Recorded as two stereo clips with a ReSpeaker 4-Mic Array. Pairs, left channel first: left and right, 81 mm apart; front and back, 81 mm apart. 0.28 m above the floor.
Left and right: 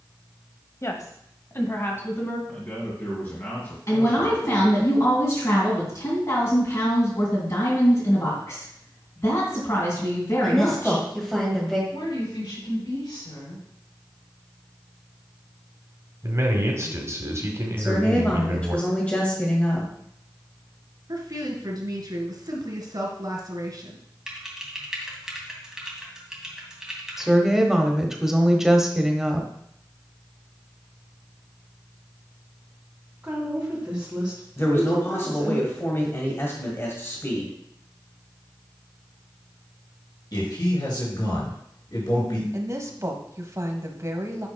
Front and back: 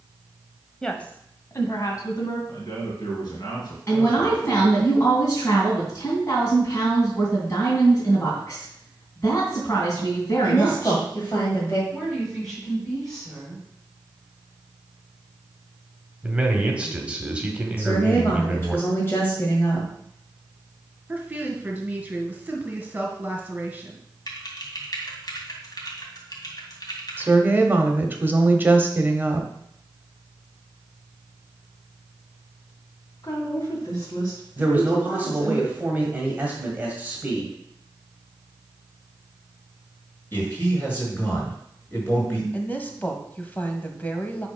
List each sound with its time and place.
0.8 s a woman speaking: 80° left, 1.1 m; by 2.4 s 30° left, 2 m
2.5 s a man speaking: 40° left, 2 m
3.9 s a woman speaking: 50° left, 2.5 m
10.4 s a woman speaking: 5° left, 1.7 m
11.9 s a woman speaking: 85° left, 4.5 m
16.2 s a man speaking: 110° right, 1.4 m
17.8 s a woman speaking: 30° left, 1.8 m
21.1 s a woman speaking: 110° right, 2 m
24.3 s typing on a keyboard: 10° right, 2 m
27.2 s a woman speaking: 165° right, 1.1 m
33.2 s a woman speaking: 20° right, 2.5 m
34.6 s a man speaking: 125° left, 1.8 m
40.3 s a man speaking: 65° left, 4 m
42.5 s a woman speaking: 60° right, 1.2 m